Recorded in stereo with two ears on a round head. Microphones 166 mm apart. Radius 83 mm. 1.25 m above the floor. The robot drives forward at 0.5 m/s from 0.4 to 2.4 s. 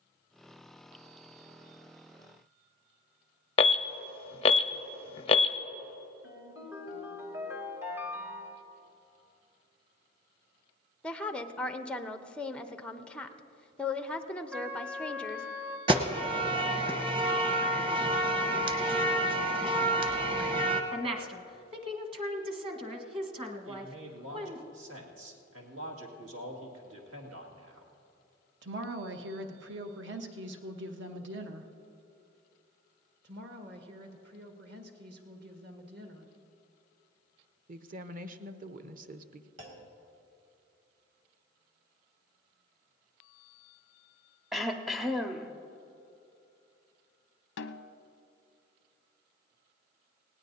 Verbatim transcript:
Their habits are in general the same as the common cat, though it has been observed by strangers And Master, thinking of turning dissenter at his time of It life, made what if... logical sense, and logic was all he could depend on now. Tomorrow I hear the Preobrazhenskys will give them a dinner. Tomorrow I hear the Preobrazhenskys will give them a dinner. The examination of the witnesses began.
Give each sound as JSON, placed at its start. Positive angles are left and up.
{"t": 3.6, "sound": "an alarm", "side_deg": 30, "distance_m": 0.6}
{"t": 6.2, "sound": "a ringtone", "side_deg": -15, "distance_m": 2.5}
{"t": 11.0, "sound": "a woman speaking", "side_deg": 5, "distance_m": 0.7}
{"t": 14.5, "sound": "a trumpet", "side_deg": -10, "distance_m": 1.3}
{"t": 15.9, "sound": "an alarm", "side_deg": -25, "distance_m": 0.9}
{"t": 20.9, "sound": "a woman speaking", "side_deg": -30, "distance_m": 1.2}
{"t": 23.6, "sound": "a man speaking", "side_deg": -80, "distance_m": 2.0}
{"t": 28.6, "sound": "a woman speaking", "side_deg": -70, "distance_m": 1.1}
{"t": 33.2, "sound": "a woman speaking", "side_deg": -60, "distance_m": 1.7}
{"t": 37.7, "sound": "a woman speaking", "side_deg": -45, "distance_m": 0.7}
{"t": 39.6, "sound": "a clunk", "side_deg": -65, "distance_m": 1.7}
{"t": 44.5, "sound": "throat clearing", "side_deg": 0, "distance_m": 0.8}
{"t": 47.6, "sound": "a snare drum", "side_deg": 70, "distance_m": 0.6}